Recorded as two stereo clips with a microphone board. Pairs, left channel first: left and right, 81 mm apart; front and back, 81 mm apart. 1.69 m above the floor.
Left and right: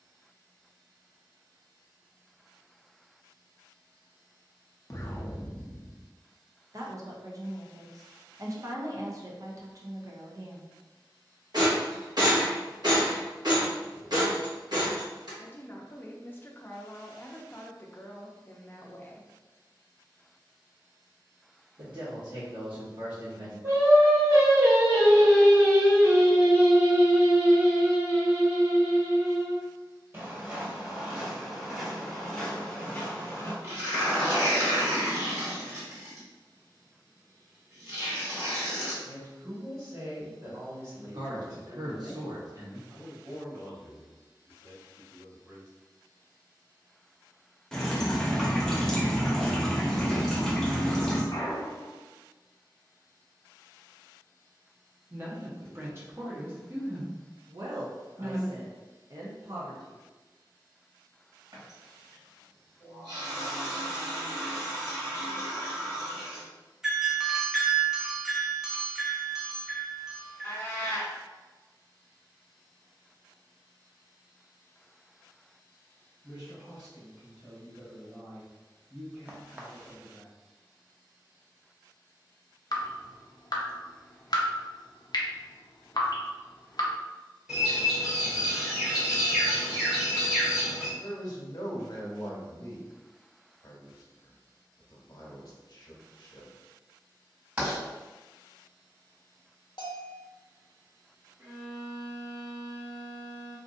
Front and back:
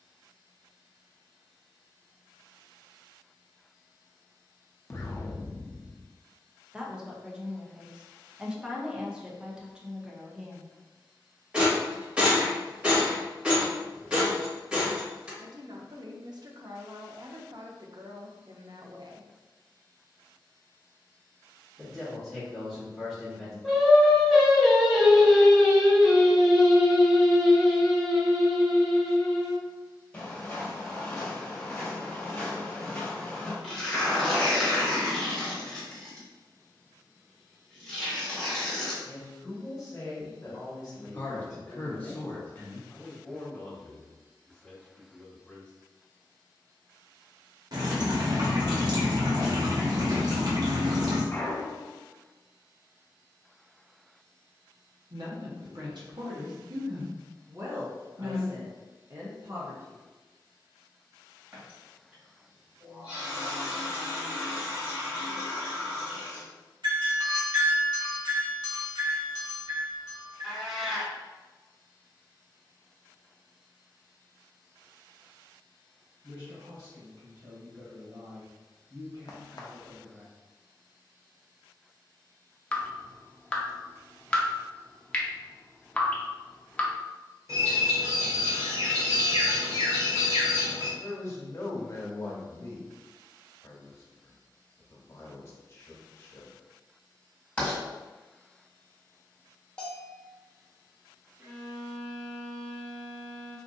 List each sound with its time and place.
4.9 s an explosion: 50° left, 0.5 m
6.7 s a woman speaking: 105° right, 0.7 m
11.5 s a rattle: 105° right, 1.6 m
15.4 s a woman speaking: 150° left, 0.6 m
21.8 s a man speaking: 95° right, 1.2 m
23.6 s singing: 90° right, 1.3 m
30.1 s footsteps: 50° right, 2.0 m; by 33.5 s 65° left, 1.9 m
33.6 s tearing paper: 80° right, 1.9 m
39.0 s a woman speaking: 45° right, 1.5 m
41.1 s a man speaking: 65° right, 0.9 m
42.9 s a man speaking: 70° right, 1.4 m
47.7 s dripping: 175° left, 0.8 m
51.3 s a clunk: 55° left, 0.6 m
55.1 s a woman speaking: 150° right, 1.1 m
57.5 s a woman speaking: 125° right, 0.8 m
61.5 s a running tap: 110° right, 1.7 m
66.8 s a doorbell: 175° right, 0.9 m
70.4 s a cat meowing: 100° left, 1.4 m
76.2 s a man speaking: straight behind, 1.8 m
79.3 s a crack: 25° right, 0.6 m
82.7 s dripping: 75° left, 0.5 m
87.5 s a bird: 170° right, 1.8 m
91.0 s a man speaking: 55° left, 0.9 m
97.6 s writing: 50° right, 1.6 m
99.8 s a bell: 75° left, 0.6 m
101.4 s a violin: 140° right, 1.4 m